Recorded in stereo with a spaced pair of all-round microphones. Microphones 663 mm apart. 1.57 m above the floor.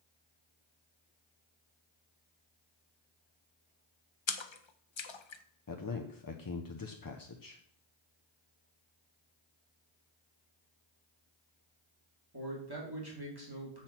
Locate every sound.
4.3 s a splash: 45° left (ahead or behind), 0.6 m
5.7 s a man speaking: 30° left (ahead or behind), 0.7 m
12.3 s a man speaking: 30° right (ahead or behind), 2.5 m